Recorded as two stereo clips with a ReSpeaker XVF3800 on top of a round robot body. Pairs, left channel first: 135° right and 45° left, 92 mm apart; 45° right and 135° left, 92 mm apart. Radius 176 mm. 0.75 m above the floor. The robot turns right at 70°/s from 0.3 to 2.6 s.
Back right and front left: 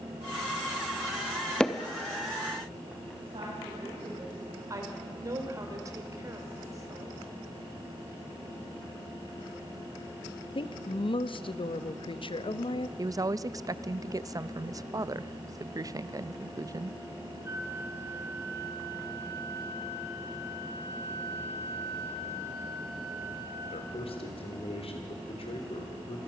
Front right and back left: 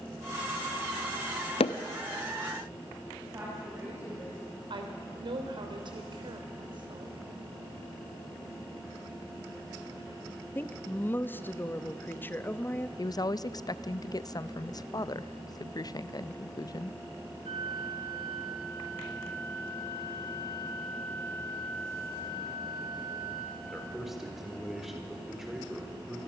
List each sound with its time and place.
1.6 s hammering: 55° right, 0.9 m; by 1.8 s 40° right, 0.9 m
3.2 s a woman speaking: 70° left, 6 m
4.7 s a woman speaking: 100° left, 3 m
10.6 s a woman speaking: 115° right, 1.0 m
13.0 s a woman speaking: 5° right, 0.7 m
17.4 s a flute: 110° left, 2.5 m
23.6 s a man speaking: 140° right, 4 m